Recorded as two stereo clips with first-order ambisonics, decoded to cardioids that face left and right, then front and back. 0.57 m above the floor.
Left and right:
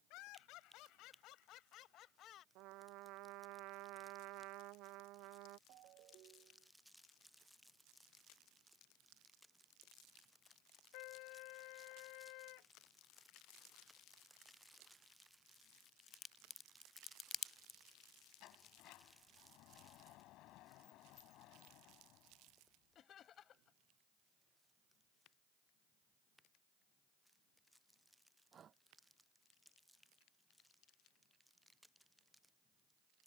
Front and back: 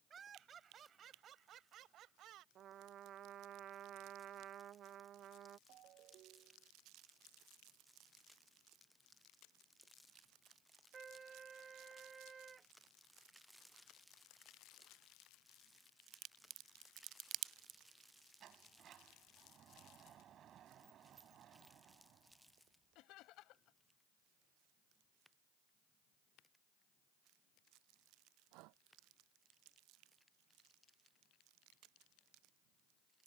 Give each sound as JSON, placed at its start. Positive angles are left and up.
{"t": 0.1, "sound": "laughter", "azimuth_deg": 115}
{"t": 2.5, "sound": "a trumpet", "azimuth_deg": -125}
{"t": 5.7, "sound": "a ringtone", "azimuth_deg": -135}
{"t": 10.9, "sound": "a trumpet", "azimuth_deg": 110}
{"t": 16.1, "sound": "a crack", "azimuth_deg": 145}
{"t": 18.4, "sound": "a sliding door", "azimuth_deg": 125}
{"t": 22.9, "sound": "laughter", "azimuth_deg": 35}
{"t": 28.5, "sound": "breathing", "azimuth_deg": -155}